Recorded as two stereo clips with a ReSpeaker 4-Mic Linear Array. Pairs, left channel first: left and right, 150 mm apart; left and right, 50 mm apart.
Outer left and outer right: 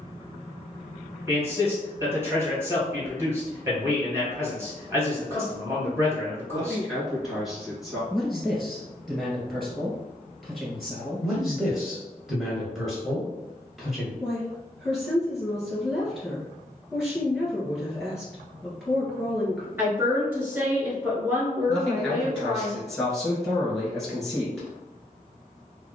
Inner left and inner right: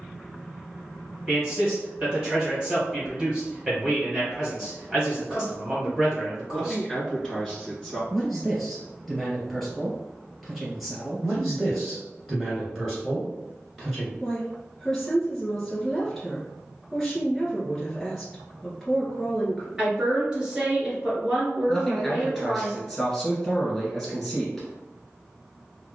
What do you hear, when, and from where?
1.3 s a man speaking: 15° right (ahead or behind), 1.8 m
6.5 s a man speaking: centre (ahead or behind), 1.6 m
8.1 s a man speaking: 5° right (ahead or behind), 1.9 m
11.2 s a man speaking: centre (ahead or behind), 1.4 m
14.2 s a woman speaking: centre (ahead or behind), 1.6 m
19.8 s a woman speaking: 15° right (ahead or behind), 1.5 m
21.7 s a man speaking: centre (ahead or behind), 1.4 m